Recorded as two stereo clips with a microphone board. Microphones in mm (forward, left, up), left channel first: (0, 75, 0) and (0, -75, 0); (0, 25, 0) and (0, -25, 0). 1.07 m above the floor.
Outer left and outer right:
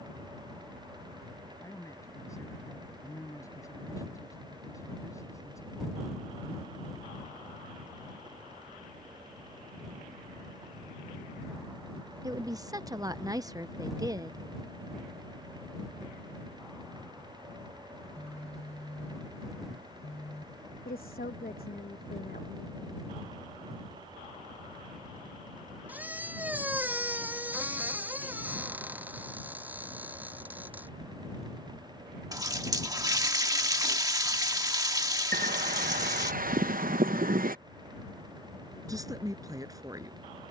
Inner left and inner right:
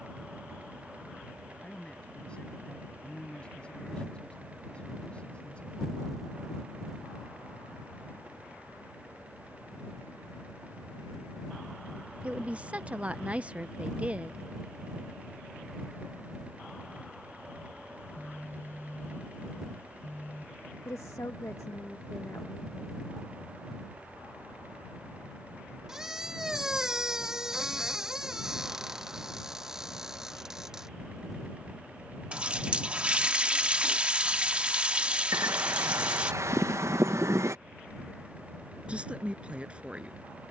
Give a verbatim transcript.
It would be such a lot nicer if they did. It is so good to meet you. Just let me play it for you.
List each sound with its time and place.
1.6 s a man speaking: 20° left (ahead or behind)
12.2 s a woman speaking: 25° right (ahead or behind)
18.0 s a phone buzzing: 45° left (ahead or behind)
20.9 s a woman speaking: 70° left (ahead or behind)
25.9 s a squeak: 10° right (ahead or behind)
32.3 s a running tap: 25° right (ahead or behind)
35.3 s a bird: 65° right (ahead or behind)
38.8 s a woman speaking: 20° right (ahead or behind)